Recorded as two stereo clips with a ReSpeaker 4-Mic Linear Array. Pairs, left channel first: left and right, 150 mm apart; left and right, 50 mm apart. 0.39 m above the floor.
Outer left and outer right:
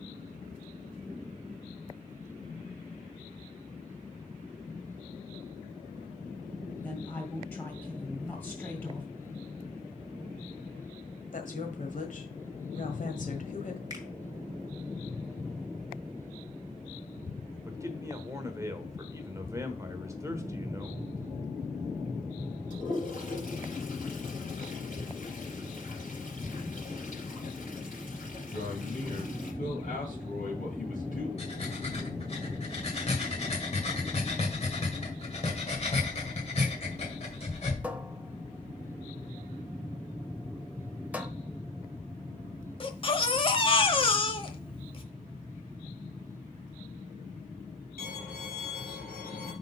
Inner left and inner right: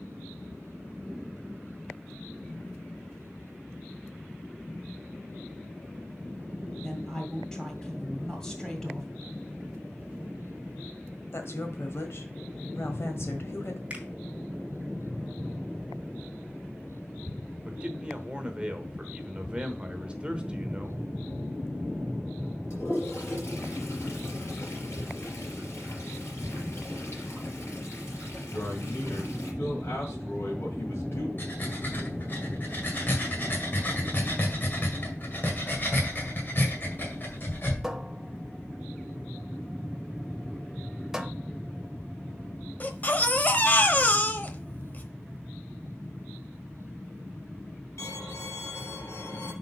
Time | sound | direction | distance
6.8 | a woman speaking | 15° left (ahead or behind) | 2.5 m
11.3 | a woman speaking | 60° left (ahead or behind) | 1.6 m
13.9 | a finger snap | 25° right (ahead or behind) | 1.8 m
17.6 | a man speaking | 20° right (ahead or behind) | 1.0 m
22.7 | a toilet flushing | 60° left (ahead or behind) | 3.5 m
28.5 | a man speaking | 65° left (ahead or behind) | 2 m
31.4 | breathing | 45° left (ahead or behind) | 1.9 m
37.8 | a cupboard door | 10° right (ahead or behind) | 0.6 m
42.8 | a baby crying | 35° left (ahead or behind) | 0.8 m
48.0 | a violin | 75° left (ahead or behind) | 3 m